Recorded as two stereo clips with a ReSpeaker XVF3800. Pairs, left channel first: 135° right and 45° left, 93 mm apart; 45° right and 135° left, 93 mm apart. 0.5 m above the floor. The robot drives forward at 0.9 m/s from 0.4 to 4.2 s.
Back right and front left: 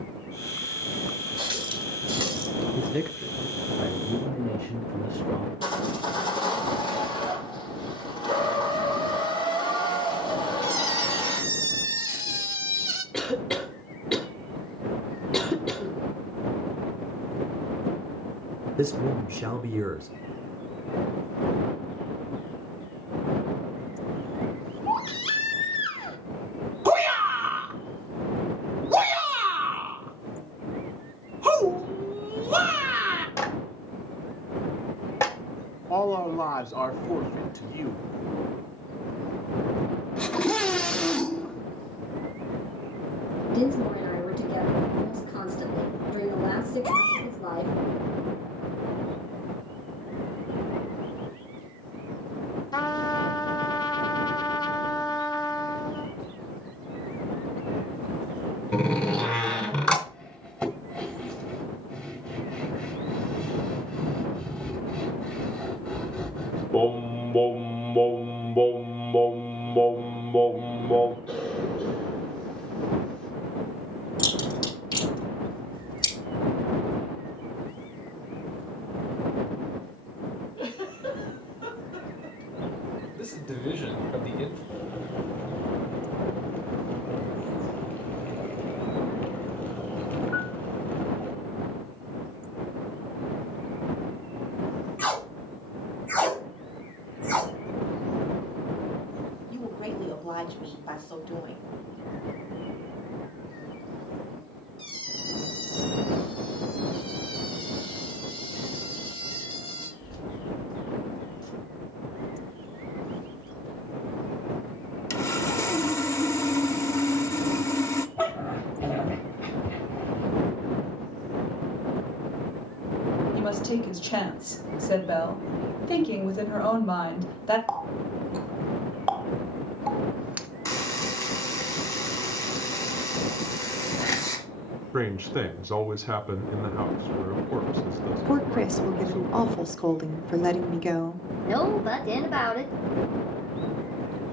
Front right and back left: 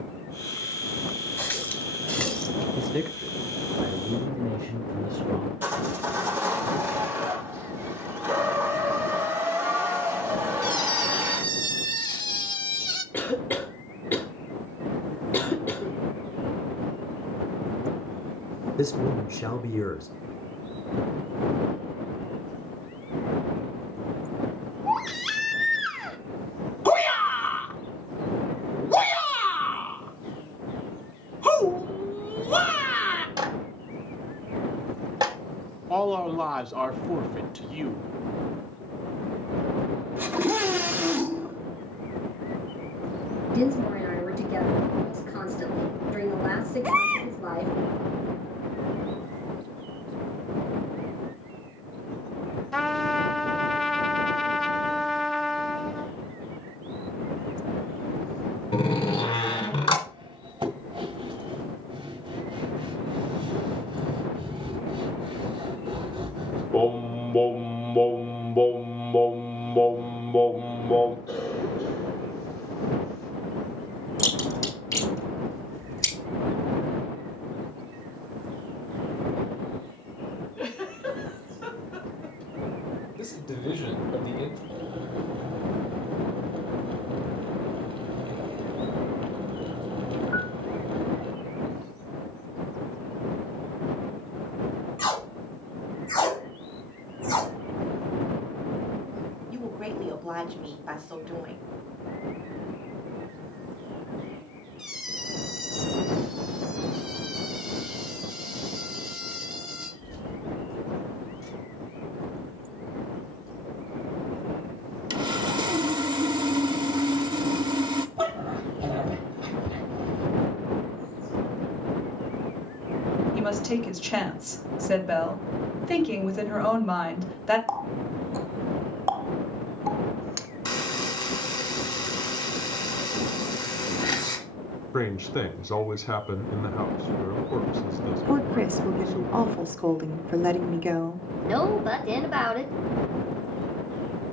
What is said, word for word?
His victory, while leading the nation to a strong This woman shall be yours. All our lives are forfeit to you. Dinsmore and I were together almost constantly during the last six months of his life. Boom, boom, boom, boom, boom, boom, boom, boom. This is division of the inflow. Oblige me by so doing. He must take his chance, said Belle, thinking within her own mind that strange things always happen in the house where a corpse is thus. Poor Chris will get an awful scolding for letting me go. No butt in about it.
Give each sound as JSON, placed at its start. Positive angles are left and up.
{"t": 1.4, "sound": "a running tap", "azimuth_deg": 20, "distance_m": 2.5}
{"t": 2.8, "sound": "a man speaking", "azimuth_deg": 30, "distance_m": 0.7}
{"t": 5.6, "sound": "sawing", "azimuth_deg": -155, "distance_m": 5.5}
{"t": 10.6, "sound": "a squeak", "azimuth_deg": -10, "distance_m": 0.8}
{"t": 13.1, "sound": "a cough", "azimuth_deg": -55, "distance_m": 0.9}
{"t": 18.8, "sound": "a man speaking", "azimuth_deg": -15, "distance_m": 1.2}
{"t": 24.9, "sound": "a baby crying", "azimuth_deg": -135, "distance_m": 0.9}
{"t": 26.9, "sound": "a shout", "azimuth_deg": 0, "distance_m": 1.0}
{"t": 33.4, "sound": "a clap", "azimuth_deg": 165, "distance_m": 1.6}
{"t": 35.9, "sound": "a man speaking", "azimuth_deg": -145, "distance_m": 0.7}
{"t": 40.2, "sound": "a scream", "azimuth_deg": 160, "distance_m": 0.7}
{"t": 43.5, "sound": "a woman speaking", "azimuth_deg": -105, "distance_m": 5.5}
{"t": 46.8, "sound": "a baby crying", "azimuth_deg": -150, "distance_m": 1.2}
{"t": 52.7, "sound": "a trumpet", "azimuth_deg": -130, "distance_m": 0.6}
{"t": 58.7, "sound": "a door slam", "azimuth_deg": -55, "distance_m": 3.0}
{"t": 60.1, "sound": "cutlery clinking", "azimuth_deg": 145, "distance_m": 1.6}
{"t": 66.7, "sound": "singing", "azimuth_deg": -90, "distance_m": 1.0}
{"t": 71.3, "sound": "a cough", "azimuth_deg": -65, "distance_m": 1.0}
{"t": 74.2, "sound": "a crack", "azimuth_deg": -95, "distance_m": 6.5}
{"t": 80.5, "sound": "a giggle", "azimuth_deg": -120, "distance_m": 4.0}
{"t": 83.2, "sound": "a man speaking", "azimuth_deg": -60, "distance_m": 1.6}
{"t": 84.7, "sound": "boiling", "azimuth_deg": 150, "distance_m": 2.0}
{"t": 90.3, "sound": "a piano", "azimuth_deg": -75, "distance_m": 2.0}
{"t": 95.0, "sound": "tape being pulled", "azimuth_deg": -65, "distance_m": 1.9}
{"t": 99.5, "sound": "a woman speaking", "azimuth_deg": -145, "distance_m": 3.0}
{"t": 104.8, "sound": "a squeak", "azimuth_deg": -140, "distance_m": 2.0}
{"t": 110.0, "sound": "keys jangling", "azimuth_deg": -95, "distance_m": 5.0}
{"t": 115.1, "sound": "sawing", "azimuth_deg": 170, "distance_m": 0.5}
{"t": 118.2, "sound": "a dog barking", "azimuth_deg": 155, "distance_m": 3.5}
{"t": 123.3, "sound": "a woman speaking", "azimuth_deg": -135, "distance_m": 2.5}
{"t": 127.7, "sound": "a running tap", "azimuth_deg": 105, "distance_m": 0.6}
{"t": 130.7, "sound": "a buzzer", "azimuth_deg": -85, "distance_m": 2.0}
{"t": 134.9, "sound": "a man speaking", "azimuth_deg": -10, "distance_m": 1.0}
{"t": 138.2, "sound": "a woman speaking", "azimuth_deg": 155, "distance_m": 0.7}
{"t": 141.4, "sound": "a woman speaking", "azimuth_deg": -165, "distance_m": 0.8}